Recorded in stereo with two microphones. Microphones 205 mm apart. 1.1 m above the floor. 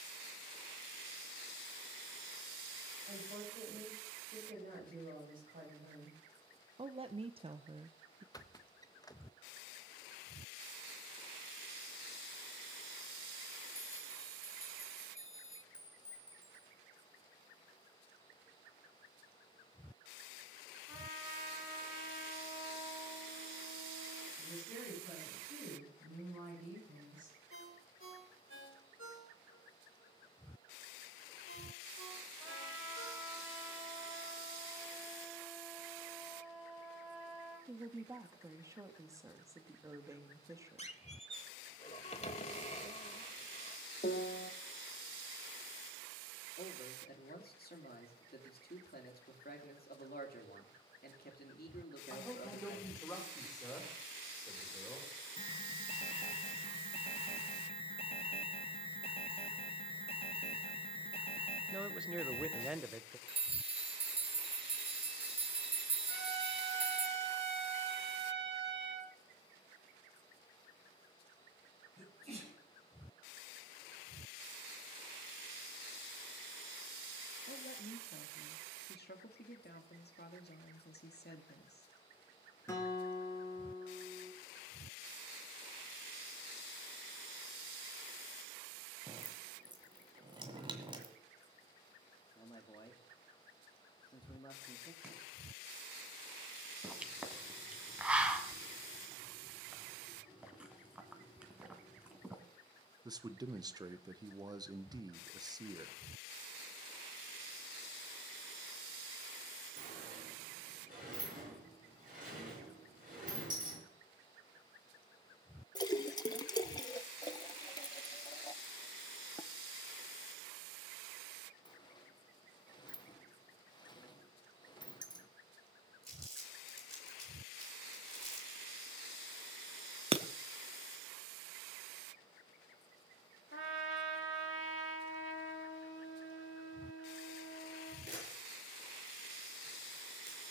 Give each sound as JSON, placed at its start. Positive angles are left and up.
{"t": 3.1, "sound": "a woman speaking", "side_deg": -45, "distance_m": 6.5}
{"t": 6.8, "sound": "a woman speaking", "side_deg": -30, "distance_m": 0.6}
{"t": 8.3, "sound": "a squeak", "side_deg": 20, "distance_m": 0.7}
{"t": 13.7, "sound": "a bell", "side_deg": 75, "distance_m": 0.9}
{"t": 15.7, "sound": "a clink", "side_deg": -5, "distance_m": 5.0}
{"t": 20.9, "sound": "a trumpet", "side_deg": -20, "distance_m": 5.0}
{"t": 24.4, "sound": "a woman speaking", "side_deg": -40, "distance_m": 8.0}
{"t": 27.5, "sound": "a ringtone", "side_deg": 80, "distance_m": 4.0}
{"t": 32.4, "sound": "a trumpet", "side_deg": -10, "distance_m": 4.5}
{"t": 37.7, "sound": "a woman speaking", "side_deg": -15, "distance_m": 1.4}
{"t": 40.8, "sound": "a squeak", "side_deg": 35, "distance_m": 1.0}
{"t": 44.0, "sound": "a piano", "side_deg": 50, "distance_m": 1.0}
{"t": 46.6, "sound": "a man speaking", "side_deg": 50, "distance_m": 2.5}
{"t": 52.1, "sound": "a man speaking", "side_deg": 5, "distance_m": 4.0}
{"t": 55.4, "sound": "an alarm", "side_deg": 30, "distance_m": 1.1}
{"t": 61.7, "sound": "a man speaking", "side_deg": -5, "distance_m": 0.6}
{"t": 63.3, "sound": "a bell", "side_deg": -30, "distance_m": 0.7}
{"t": 66.1, "sound": "a trumpet", "side_deg": -60, "distance_m": 8.0}
{"t": 72.0, "sound": "a sneeze", "side_deg": -30, "distance_m": 6.0}
{"t": 77.5, "sound": "a woman speaking", "side_deg": 55, "distance_m": 1.7}
{"t": 82.7, "sound": "a guitar", "side_deg": 15, "distance_m": 3.5}
{"t": 89.1, "sound": "dripping", "side_deg": -20, "distance_m": 1.9}
{"t": 92.3, "sound": "a man speaking", "side_deg": 20, "distance_m": 1.8}
{"t": 95.0, "sound": "chopping", "side_deg": -10, "distance_m": 6.0}
{"t": 96.8, "sound": "a pop", "side_deg": -5, "distance_m": 1.5}
{"t": 103.0, "sound": "a man speaking", "side_deg": -20, "distance_m": 0.8}
{"t": 109.8, "sound": "a sliding door", "side_deg": -40, "distance_m": 8.0}
{"t": 115.8, "sound": "a splash", "side_deg": 20, "distance_m": 0.5}
{"t": 121.7, "sound": "a sliding door", "side_deg": 20, "distance_m": 0.8}
{"t": 126.0, "sound": "crumpling", "side_deg": 0, "distance_m": 4.5}
{"t": 130.1, "sound": "breaking glass", "side_deg": -30, "distance_m": 0.7}
{"t": 133.5, "sound": "a trumpet", "side_deg": 70, "distance_m": 2.0}
{"t": 138.1, "sound": "a camera shutter", "side_deg": -55, "distance_m": 7.5}